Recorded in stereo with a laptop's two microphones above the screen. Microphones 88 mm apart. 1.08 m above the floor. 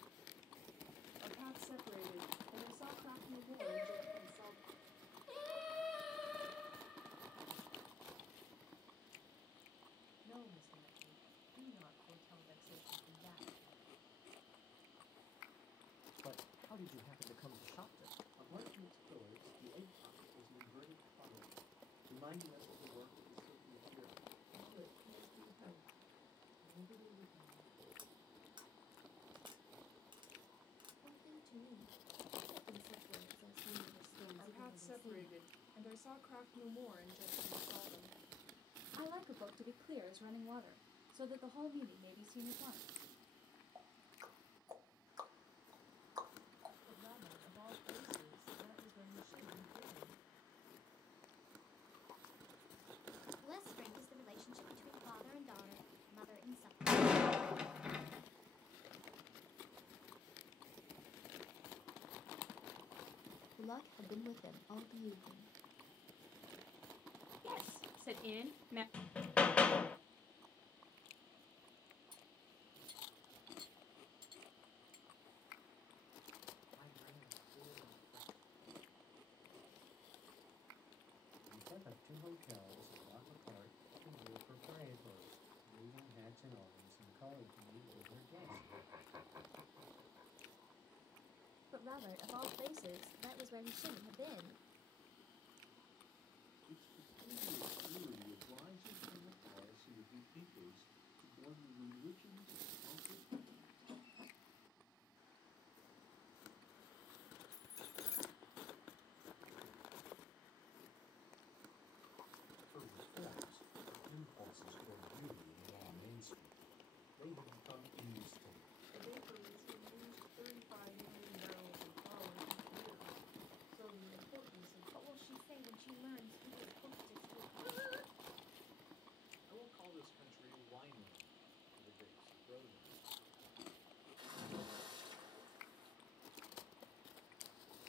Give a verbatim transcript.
Our paths separated, and I saw cracked in the wall and jumped and saw... No, Mister Metcalfe, do not foretell vexation from that. But how did you happen to come to Shopton? Apart from its pillars, the egg pocket was an inverted funnel, reminding us of the work that was certainly here. But please do help. Nobody with me. Something to me. Our paths separated, and I saw craft no more and just saw them. I like a book to be clear as running water, so that the whole meaning may be seen at once. But Rama, of all places, that was when you should have been given. Less frank is the relationship between father and daughter, mother and son. Luck had been with them all the evening. Yes, said Anne. Ma We set up two hotels, a block apart, and we were proprietors, leaving hats and ovens and colored to meet with their guests. But Robert, of all places, that was where he shouldn't have been. It's peculiar theory of rises from the policy of the Incas to govern religions and culture. For reforms, impulses toward beauty in law mainstream, they have become indistinct. The bakeries have used thirty-five million barrels of flour each year, so the importance of... What will she say when she learns who is postage to? I will call this country a winery for the grapes that grow there.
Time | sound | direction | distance
1.2 | a woman speaking | 25° right (ahead or behind) | 2.0 m
3.6 | singing | centre (ahead or behind) | 1.1 m
10.2 | a woman speaking | 10° right (ahead or behind) | 2 m
16.2 | a man speaking | 30° left (ahead or behind) | 0.7 m
18.4 | a man speaking | 60° right (ahead or behind) | 1.7 m
24.5 | a woman speaking | 75° right (ahead or behind) | 1.8 m
28.0 | cutlery clinking | 70° right (ahead or behind) | 0.9 m
31.0 | a woman speaking | 55° left (ahead or behind) | 0.9 m
34.4 | a woman speaking | 5° left (ahead or behind) | 1.4 m
39.0 | a woman speaking | 60° right (ahead or behind) | 1.3 m
43.8 | ticking | 50° right (ahead or behind) | 1.3 m
46.9 | a woman speaking | 35° right (ahead or behind) | 1.8 m
53.4 | a woman speaking | 5° right (ahead or behind) | 0.8 m
56.8 | a door slam | 10° right (ahead or behind) | 0.6 m
63.6 | a woman speaking | 45° left (ahead or behind) | 0.5 m
67.4 | a woman speaking | 20° right (ahead or behind) | 1.1 m
68.9 | hammering | 15° left (ahead or behind) | 0.5 m
72.1 | cutlery clinking | 75° right (ahead or behind) | 2.5 m
76.8 | a man speaking | 60° left (ahead or behind) | 1.4 m
81.5 | a man speaking | 35° right (ahead or behind) | 1.9 m
88.3 | laughter | 40° right (ahead or behind) | 2 m
91.7 | a woman speaking | 50° right (ahead or behind) | 0.5 m
96.7 | a man speaking | 15° right (ahead or behind) | 0.9 m
103.3 | a squeak | 70° right (ahead or behind) | 2.5 m
107.5 | keys jangling | 50° left (ahead or behind) | 0.8 m
112.7 | a man speaking | 75° left (ahead or behind) | 1.4 m
118.9 | a woman speaking | 80° right | 3 m
124.9 | a woman speaking | 15° left (ahead or behind) | 1.5 m
127.6 | singing | 40° right (ahead or behind) | 1.6 m
129.5 | a man speaking | 10° right (ahead or behind) | 1.1 m
134.2 | a splash | 80° right | 2.5 m